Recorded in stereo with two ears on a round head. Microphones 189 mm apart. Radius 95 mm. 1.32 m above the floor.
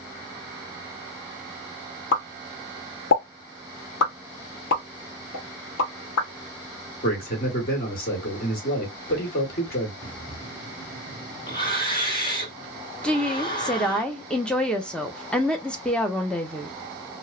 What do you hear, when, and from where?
2.1 s a pop: 70° left (ahead or behind), 1.0 m
7.0 s a man speaking: 45° left (ahead or behind), 1.2 m
10.0 s breathing: 25° left (ahead or behind), 1.9 m
13.0 s a woman speaking: 5° left (ahead or behind), 0.5 m